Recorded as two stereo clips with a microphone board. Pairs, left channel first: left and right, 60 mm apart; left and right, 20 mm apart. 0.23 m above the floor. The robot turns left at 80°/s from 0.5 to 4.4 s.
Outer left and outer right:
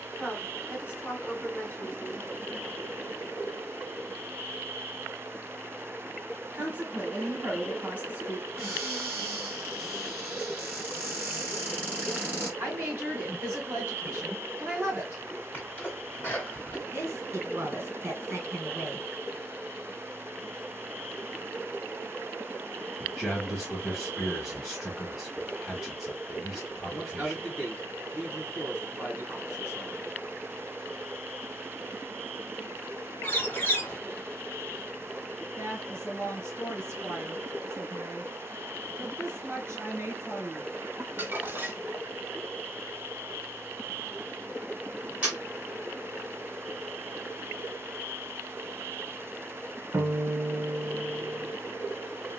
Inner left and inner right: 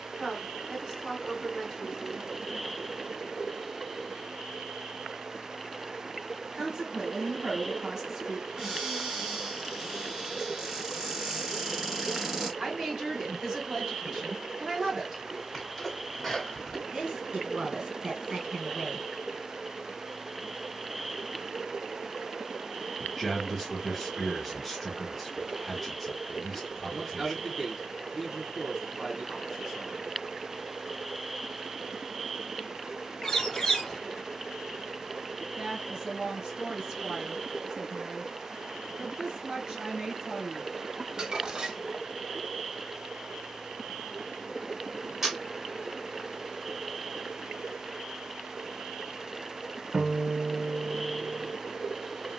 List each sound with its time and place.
0.2 s a woman speaking: 145° left, 1.8 m; by 2.5 s 15° right, 1.8 m
6.5 s a woman speaking: 25° right (ahead or behind), 1.2 m
8.6 s a cupboard door: 30° right (ahead or behind), 1.9 m
12.6 s a woman speaking: 30° right (ahead or behind), 2.5 m
15.5 s a sneeze: 20° left (ahead or behind), 1.4 m
16.9 s a woman speaking: 45° right (ahead or behind), 1.8 m
23.0 s a man speaking: 5° right (ahead or behind), 1.1 m
26.9 s a man speaking: 20° right (ahead or behind), 2 m
33.2 s a bird: 30° left (ahead or behind), 1.2 m
35.6 s a woman speaking: 45° right (ahead or behind), 2.0 m
41.0 s crumpling: 35° right (ahead or behind), 0.6 m
45.2 s a camera shutter: 20° right (ahead or behind), 2 m
49.9 s a guitar: 60° right (ahead or behind), 0.8 m